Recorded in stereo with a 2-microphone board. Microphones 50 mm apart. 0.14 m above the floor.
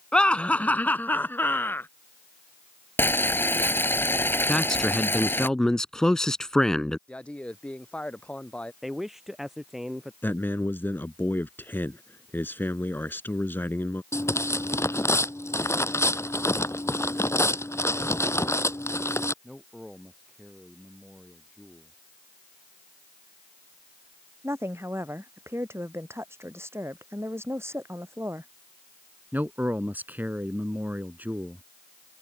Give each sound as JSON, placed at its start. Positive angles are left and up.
{"t": 0.1, "sound": "laughter", "side_deg": 20}
{"t": 3.0, "sound": "boiling", "side_deg": 50}
{"t": 4.5, "sound": "a man speaking", "side_deg": 10}
{"t": 7.1, "sound": "a man speaking", "side_deg": 25}
{"t": 8.8, "sound": "a man speaking", "side_deg": -5}
{"t": 10.2, "sound": "a man speaking", "side_deg": 45}
{"t": 14.1, "sound": "tearing paper", "side_deg": 70}
{"t": 19.4, "sound": "a man speaking", "side_deg": 0}
{"t": 24.4, "sound": "a woman speaking", "side_deg": -60}
{"t": 29.3, "sound": "a man speaking", "side_deg": -40}